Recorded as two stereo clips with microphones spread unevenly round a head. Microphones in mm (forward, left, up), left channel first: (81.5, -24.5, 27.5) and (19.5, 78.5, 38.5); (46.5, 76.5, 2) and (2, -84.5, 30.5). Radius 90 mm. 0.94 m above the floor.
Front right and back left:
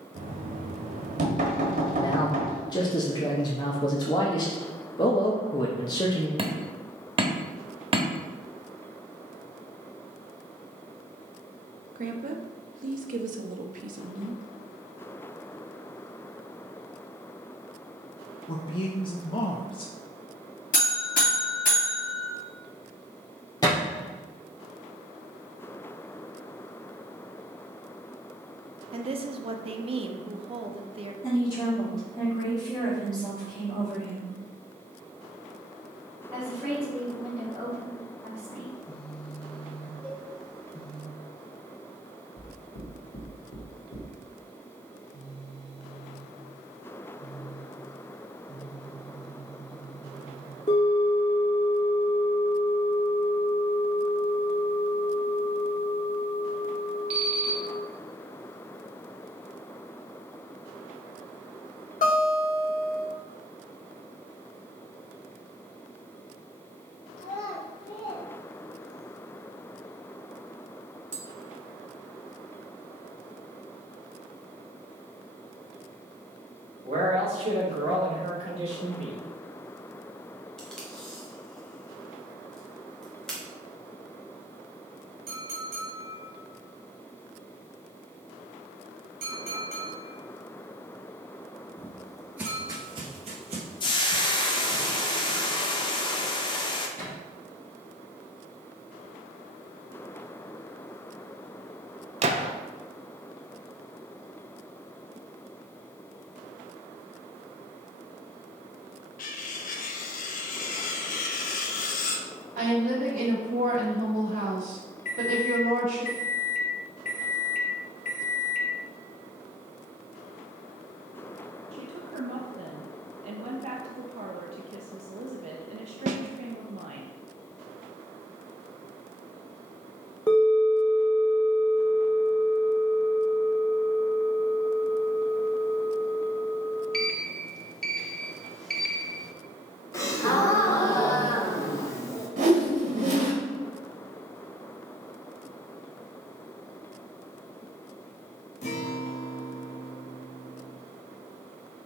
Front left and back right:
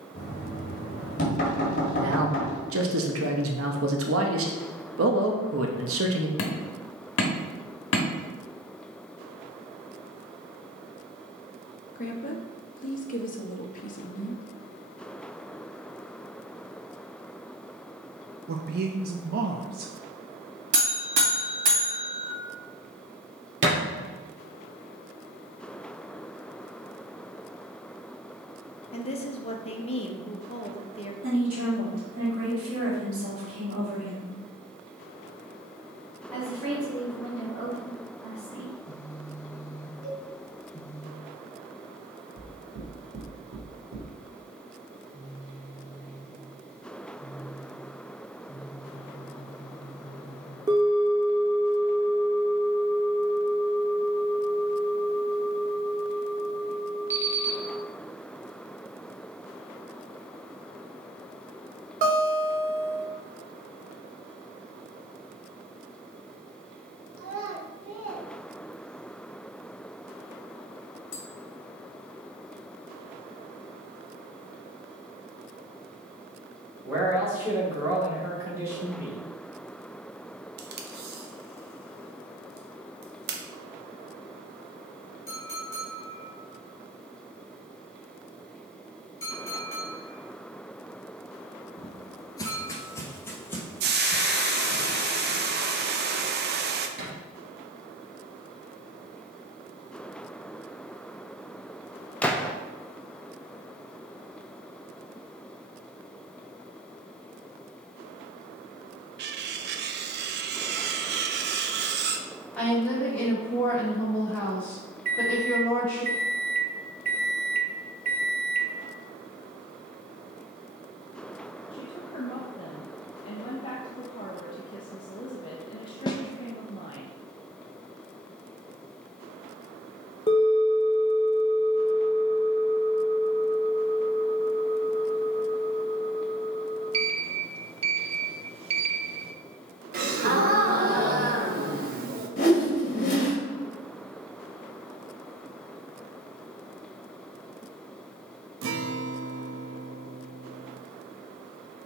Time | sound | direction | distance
0.1 | knocking | 115° left | 1.7 m
2.0 | a man speaking | 120° right | 0.9 m
6.4 | hammering | 75° left | 1.0 m
11.9 | a woman speaking | 115° left | 0.9 m
18.5 | a man speaking | 85° right | 0.5 m
20.7 | a buzzer | 95° right | 2.5 m
23.6 | a thud | 130° right | 2.5 m
28.9 | a woman speaking | 95° left | 0.8 m
31.2 | a woman speaking | 125° right | 2.5 m
36.3 | a woman speaking | 160° right | 3 m
38.7 | a phone buzzing | 50° right | 1.7 m
40.0 | a cowbell | 145° right | 2.5 m
42.4 | knocking | 80° right | 1.7 m
44.9 | a phone buzzing | 135° left | 1.4 m
50.7 | a bell | 80° right | 0.5 m
57.1 | an alarm clock | 175° left | 0.7 m
62.0 | a guitar | 65° right | 1.9 m
67.2 | a child speaking | 115° right | 1.6 m
71.1 | tapping | 100° left | 0.9 m
76.8 | a man speaking | 175° left | 2.5 m
80.6 | tape being pulled | 140° right | 0.9 m
85.3 | a clink | 150° left | 3 m
91.8 | footsteps | 5° left | 0.9 m
93.8 | frying | 95° right | 0.7 m
97.0 | a thud | 140° right | 2.5 m
102.2 | a gunshot | 150° left | 0.6 m
109.2 | cutlery clinking | 75° right | 0.6 m
112.6 | a woman speaking | 155° left | 1.9 m
115.0 | a microwave | 70° right | 1.0 m
121.7 | a woman speaking | 120° left | 0.7 m
126.1 | a snare drum | 130° left | 0.5 m
130.3 | a bell | 25° left | 0.6 m
136.9 | a sliding door | 130° right | 0.5 m
139.9 | a gasp | 105° right | 0.8 m
142.4 | a whoosh | 110° left | 1.5 m
148.6 | a guitar | 110° right | 0.5 m